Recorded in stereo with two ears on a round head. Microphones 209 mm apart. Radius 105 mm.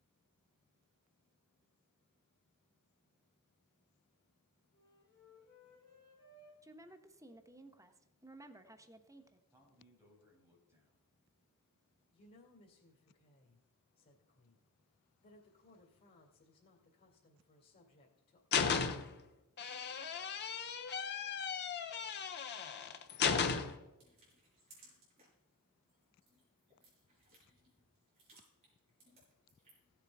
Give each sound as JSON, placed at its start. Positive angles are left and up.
{"t": 4.7, "sound": "a flute", "side_deg": 20, "distance_m": 7.5}
{"t": 6.6, "sound": "a woman speaking", "side_deg": -15, "distance_m": 1.0}
{"t": 9.5, "sound": "a man speaking", "side_deg": -10, "distance_m": 4.0}
{"t": 12.1, "sound": "a woman speaking", "side_deg": 45, "distance_m": 2.0}
{"t": 18.5, "sound": "a door slam", "side_deg": 45, "distance_m": 1.1}
{"t": 24.0, "sound": "crushing", "side_deg": -25, "distance_m": 5.5}